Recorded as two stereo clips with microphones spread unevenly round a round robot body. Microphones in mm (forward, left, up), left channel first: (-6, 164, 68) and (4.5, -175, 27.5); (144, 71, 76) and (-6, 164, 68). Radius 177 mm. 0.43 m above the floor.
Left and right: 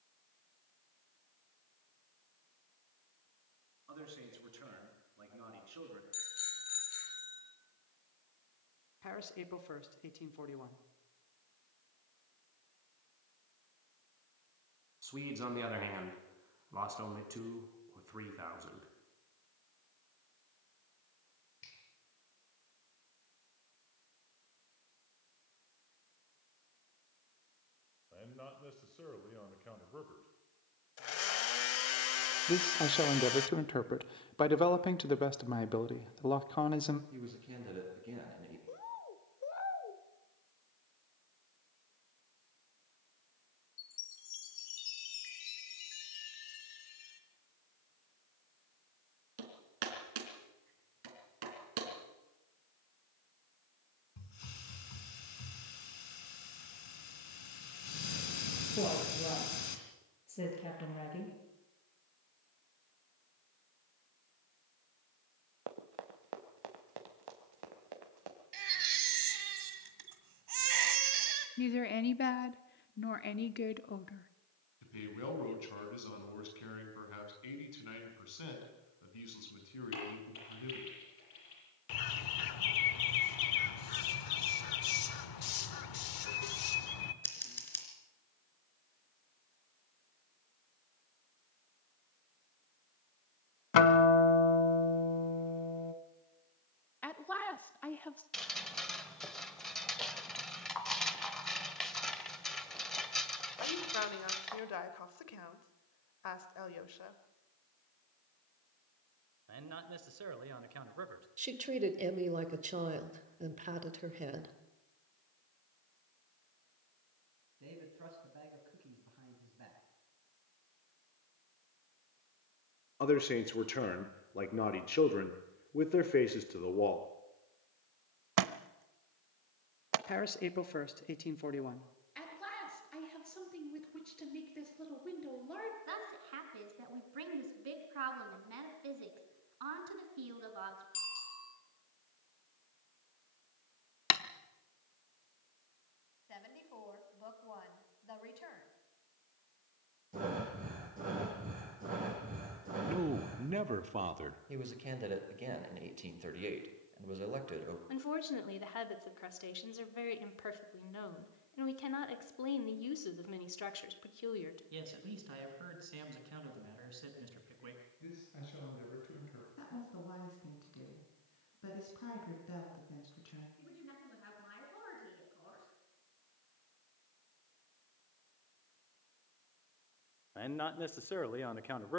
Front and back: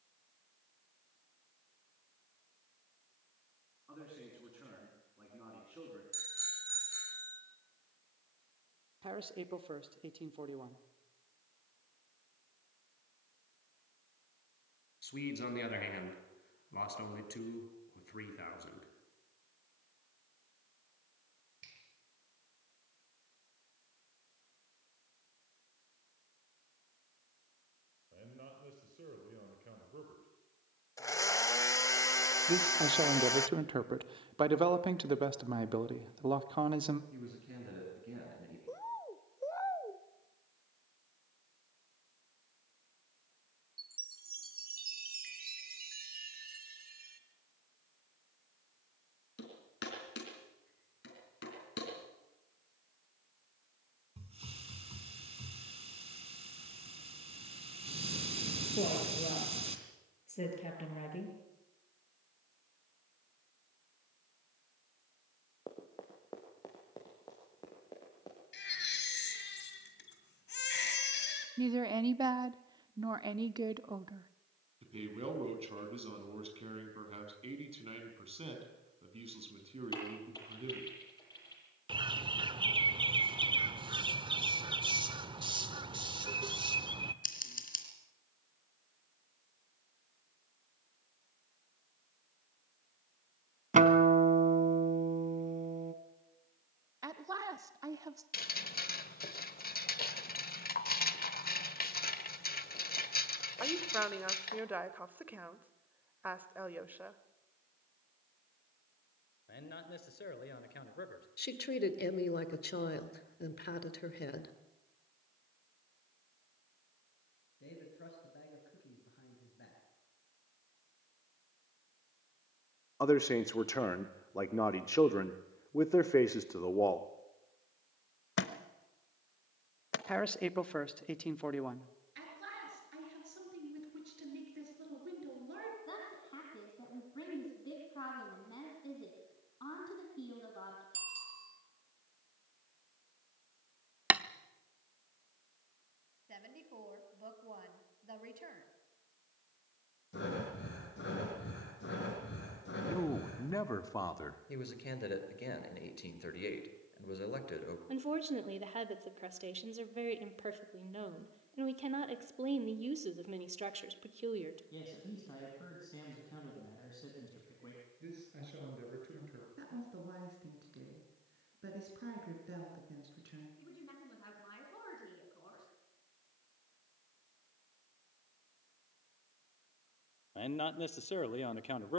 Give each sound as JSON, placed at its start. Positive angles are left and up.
{"t": 3.9, "sound": "a man speaking", "azimuth_deg": -125, "distance_m": 6.0}
{"t": 6.1, "sound": "a bicycle bell", "azimuth_deg": 75, "distance_m": 9.5}
{"t": 9.0, "sound": "a man speaking", "azimuth_deg": 105, "distance_m": 1.5}
{"t": 15.0, "sound": "a man speaking", "azimuth_deg": -10, "distance_m": 4.0}
{"t": 21.6, "sound": "a finger snap", "azimuth_deg": 150, "distance_m": 9.0}
{"t": 28.1, "sound": "a man speaking", "azimuth_deg": -175, "distance_m": 2.5}
{"t": 31.0, "sound": "a blender", "azimuth_deg": 40, "distance_m": 0.5}
{"t": 32.5, "sound": "a man speaking", "azimuth_deg": 165, "distance_m": 1.0}
{"t": 37.1, "sound": "a man speaking", "azimuth_deg": -165, "distance_m": 7.0}
{"t": 38.7, "sound": "a bird", "azimuth_deg": 40, "distance_m": 1.3}
{"t": 43.8, "sound": "a chime", "azimuth_deg": 115, "distance_m": 2.0}
{"t": 49.4, "sound": "hammering", "azimuth_deg": -70, "distance_m": 4.0}
{"t": 54.2, "sound": "a hiss", "azimuth_deg": 90, "distance_m": 3.5}
{"t": 58.8, "sound": "a woman speaking", "azimuth_deg": 20, "distance_m": 8.5}
{"t": 65.7, "sound": "running footsteps", "azimuth_deg": -110, "distance_m": 1.6}
{"t": 68.5, "sound": "a baby crying", "azimuth_deg": -60, "distance_m": 2.0}
{"t": 71.6, "sound": "a woman speaking", "azimuth_deg": 125, "distance_m": 0.9}
{"t": 74.8, "sound": "a man speaking", "azimuth_deg": 95, "distance_m": 6.0}
{"t": 79.9, "sound": "a crack", "azimuth_deg": 35, "distance_m": 9.5}
{"t": 81.9, "sound": "a bird", "azimuth_deg": 90, "distance_m": 1.3}
{"t": 87.2, "sound": "scissors", "azimuth_deg": 5, "distance_m": 3.0}
{"t": 93.7, "sound": "a guitar", "azimuth_deg": 100, "distance_m": 1.6}
{"t": 97.0, "sound": "a man speaking", "azimuth_deg": -175, "distance_m": 0.9}
{"t": 98.3, "sound": "dripping", "azimuth_deg": 0, "distance_m": 1.5}
{"t": 103.6, "sound": "a woman speaking", "azimuth_deg": 70, "distance_m": 1.7}
{"t": 109.5, "sound": "a man speaking", "azimuth_deg": -55, "distance_m": 1.9}
{"t": 111.4, "sound": "a woman speaking", "azimuth_deg": -25, "distance_m": 1.8}
{"t": 117.6, "sound": "a man speaking", "azimuth_deg": -50, "distance_m": 3.0}
{"t": 123.0, "sound": "a man speaking", "azimuth_deg": 35, "distance_m": 1.0}
{"t": 128.4, "sound": "a thud", "azimuth_deg": -55, "distance_m": 0.8}
{"t": 130.1, "sound": "a man speaking", "azimuth_deg": 50, "distance_m": 1.1}
{"t": 132.2, "sound": "a man speaking", "azimuth_deg": 180, "distance_m": 7.0}
{"t": 135.9, "sound": "a woman speaking", "azimuth_deg": -105, "distance_m": 4.5}
{"t": 140.9, "sound": "a bicycle bell", "azimuth_deg": 130, "distance_m": 8.5}
{"t": 144.1, "sound": "tapping", "azimuth_deg": 75, "distance_m": 1.1}
{"t": 146.3, "sound": "a woman speaking", "azimuth_deg": 110, "distance_m": 3.5}
{"t": 150.1, "sound": "breathing", "azimuth_deg": -20, "distance_m": 7.5}
{"t": 152.9, "sound": "a man speaking", "azimuth_deg": -85, "distance_m": 1.2}
{"t": 154.5, "sound": "a man speaking", "azimuth_deg": -25, "distance_m": 2.5}
{"t": 157.9, "sound": "a woman speaking", "azimuth_deg": 115, "distance_m": 1.8}
{"t": 164.7, "sound": "a man speaking", "azimuth_deg": -110, "distance_m": 5.0}
{"t": 168.0, "sound": "a man speaking", "azimuth_deg": 125, "distance_m": 8.0}
{"t": 169.6, "sound": "a woman speaking", "azimuth_deg": 130, "distance_m": 5.0}
{"t": 173.6, "sound": "a woman speaking", "azimuth_deg": 35, "distance_m": 6.5}
{"t": 180.3, "sound": "a man speaking", "azimuth_deg": 5, "distance_m": 0.9}